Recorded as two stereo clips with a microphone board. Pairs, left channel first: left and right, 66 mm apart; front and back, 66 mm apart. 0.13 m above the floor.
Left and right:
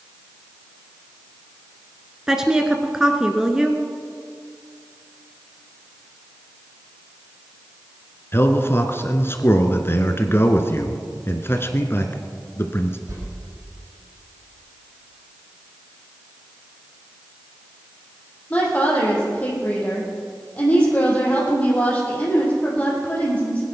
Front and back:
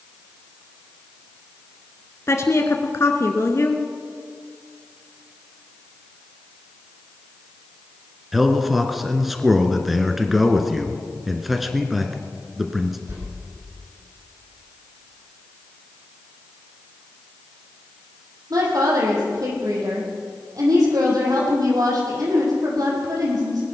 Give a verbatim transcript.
Fetch me a cup of coffee, will you? Tell the fox and the squirrel that they are to go with you, and fetch me back the princess. My father is a pig breeder, and these girls are helping me wash the innards for black puddings and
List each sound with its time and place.
2.3 s a woman speaking: 10° right, 1.3 m
8.3 s a man speaking: 95° left, 1.3 m
13.1 s a whoosh: 130° right, 4.5 m
18.5 s a woman speaking: 160° left, 5.5 m